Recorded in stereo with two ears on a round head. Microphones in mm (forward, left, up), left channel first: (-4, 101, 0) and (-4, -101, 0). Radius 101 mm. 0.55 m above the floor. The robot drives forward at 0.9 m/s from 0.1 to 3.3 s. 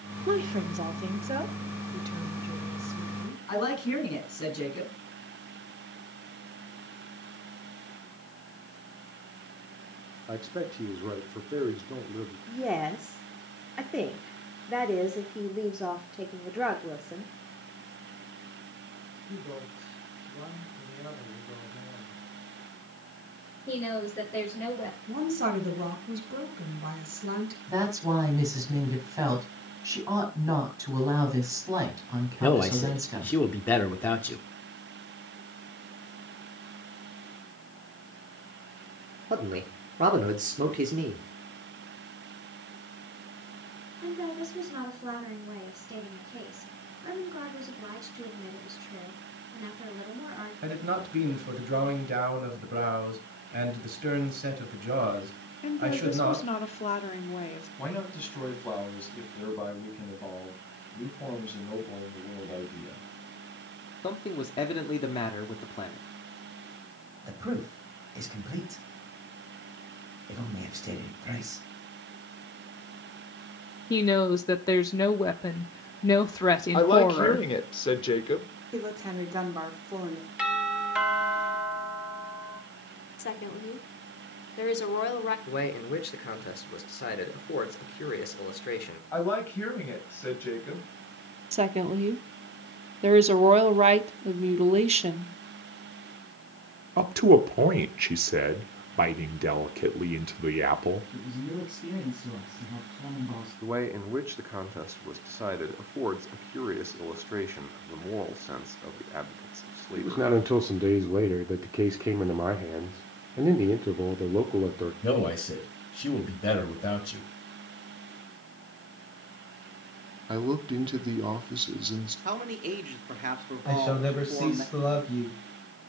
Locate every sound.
0.3 s a woman speaking: 40° right (ahead or behind), 1.1 m; by 3.4 s 15° right (ahead or behind), 3 m
3.5 s a woman speaking: 20° left (ahead or behind), 6.5 m
10.3 s a man speaking: 20° right (ahead or behind), 1.1 m
12.5 s a woman speaking: 5° right (ahead or behind), 1.3 m
19.3 s a man speaking: 10° right (ahead or behind), 7.5 m
23.7 s a woman speaking: 10° left (ahead or behind), 8 m
25.1 s a woman speaking: 45° right (ahead or behind), 4 m
27.7 s a woman speaking: 15° right (ahead or behind), 4.5 m
32.4 s a man speaking: 10° left (ahead or behind), 1.3 m
39.3 s a man speaking: 40° right (ahead or behind), 1.1 m
44.0 s a woman speaking: 20° right (ahead or behind), 5.5 m
50.6 s a man speaking: 45° right (ahead or behind), 3.5 m
55.6 s a woman speaking: 30° left (ahead or behind), 1.3 m
57.8 s a man speaking: 10° left (ahead or behind), 4.5 m
64.0 s a man speaking: 25° left (ahead or behind), 1.3 m
67.2 s a man speaking: 15° right (ahead or behind), 3.5 m
73.9 s a woman speaking: 15° left (ahead or behind), 0.7 m
76.7 s a woman speaking: 25° left (ahead or behind), 1.2 m
78.7 s a woman speaking: 20° right (ahead or behind), 1.8 m
80.4 s a doorbell: 5° right (ahead or behind), 3.5 m
83.2 s a woman speaking: 55° left (ahead or behind), 1.3 m
85.5 s a man speaking: 45° left (ahead or behind), 1.6 m
89.1 s a woman speaking: 10° left (ahead or behind), 3.5 m
91.5 s a woman speaking: 30° right (ahead or behind), 0.7 m
97.0 s a man speaking: 45° right (ahead or behind), 0.9 m
101.1 s a man speaking: 20° right (ahead or behind), 4 m
103.6 s a man speaking: 10° right (ahead or behind), 0.9 m
110.0 s a man speaking: 15° right (ahead or behind), 0.9 m
115.0 s a man speaking: 25° left (ahead or behind), 2.5 m
120.3 s a man speaking: 25° right (ahead or behind), 1.0 m
122.2 s a man speaking: 40° right (ahead or behind), 1.2 m
123.7 s a man speaking: 5° left (ahead or behind), 2.5 m